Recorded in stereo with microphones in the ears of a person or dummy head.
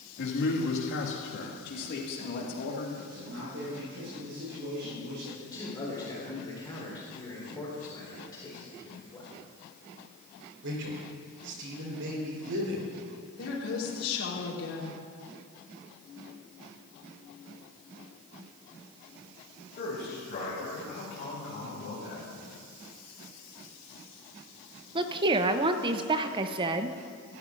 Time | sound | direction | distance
0.2 | a man speaking | 70° left (ahead or behind) | 2 m
1.6 | a man speaking | 60° left (ahead or behind) | 2 m
3.0 | a man speaking | 60° right (ahead or behind) | 5.5 m
5.4 | a man speaking | 30° left (ahead or behind) | 4 m
10.6 | a man speaking | 75° right (ahead or behind) | 4 m
13.4 | a woman speaking | 65° left (ahead or behind) | 4 m
19.8 | a man speaking | 45° left (ahead or behind) | 5.5 m
24.9 | a woman speaking | 30° right (ahead or behind) | 0.7 m